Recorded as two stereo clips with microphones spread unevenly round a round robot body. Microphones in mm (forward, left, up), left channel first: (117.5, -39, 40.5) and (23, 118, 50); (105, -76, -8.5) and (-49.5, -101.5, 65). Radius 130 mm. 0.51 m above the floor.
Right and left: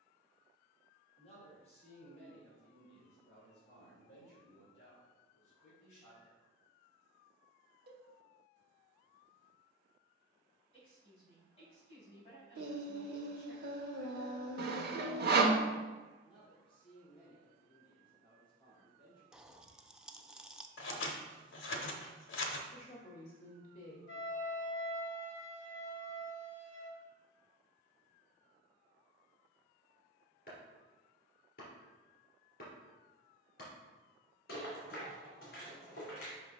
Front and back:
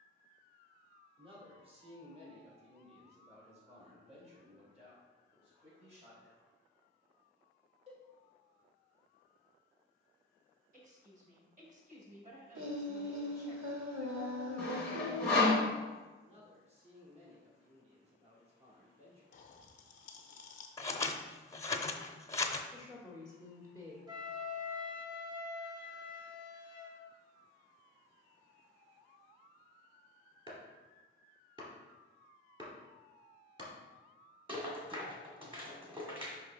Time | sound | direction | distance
1.2 | a man speaking | 95° right | 1.7 m
7.9 | a cowbell | 120° left | 0.9 m
10.7 | a woman speaking | 125° right | 3 m
12.6 | singing | 165° left | 0.8 m
14.6 | sawing | 90° left | 0.8 m
16.2 | a man speaking | 105° right | 1.7 m
19.3 | a pop | 35° left | 0.6 m
20.8 | scissors | 60° right | 0.8 m
22.7 | a woman speaking | 70° right | 1.2 m
24.1 | a flute | 100° right | 1.5 m
30.5 | chopping | 115° right | 2 m
34.5 | a rattle | 110° right | 1.8 m